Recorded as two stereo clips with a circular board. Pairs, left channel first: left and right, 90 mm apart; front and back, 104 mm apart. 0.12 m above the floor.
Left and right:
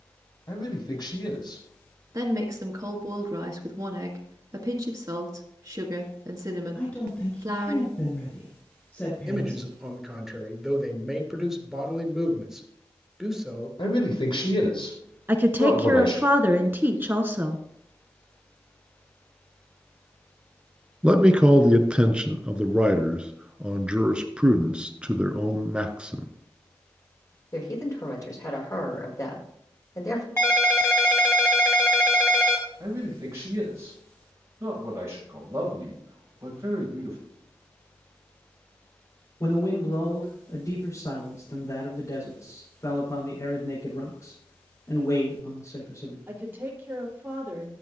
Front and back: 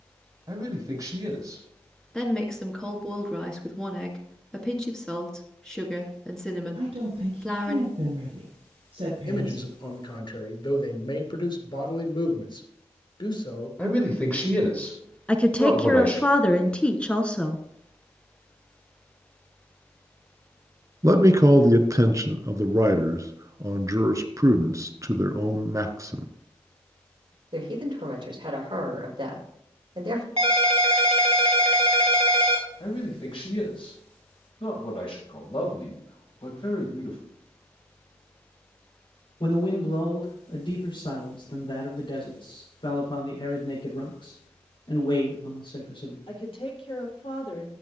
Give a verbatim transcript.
I really think she is. Then mix some cold boiled rice with one egg, a pinch of salt, sugar, and cinnamon. I don't think flour and... been ready, said Images, on the contrary, though they may produce bodily movements, do so. I really think she is. I could take oh, care of father and teach also. Let me call the attention of the writers on jurisprudence to their own maxim. Their heathen tormentors had a horror of death, and therefore... I really think she is. Not what I should call lovely, but very beautiful. When the wind lulled, a deeper silence than that of the deserts fell upon the arid naked rocks and weighed on the surface of it. I could take care of father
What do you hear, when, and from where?
0.5 s a man speaking: 125° left, 5.5 m
2.1 s a woman speaking: 80° right, 1.8 m
6.8 s a woman speaking: 165° left, 5 m
9.3 s a man speaking: 5° right, 2.5 m
13.8 s a man speaking: 75° left, 4.5 m
15.3 s a woman speaking: 60° right, 1.2 m
21.0 s a man speaking: 160° right, 1.2 m
27.5 s a man speaking: 140° left, 5.5 m
30.4 s a ringtone: 155° left, 3.5 m
32.8 s a man speaking: 30° right, 8 m
39.4 s a man speaking: 35° left, 5 m
46.3 s a woman speaking: 25° right, 4 m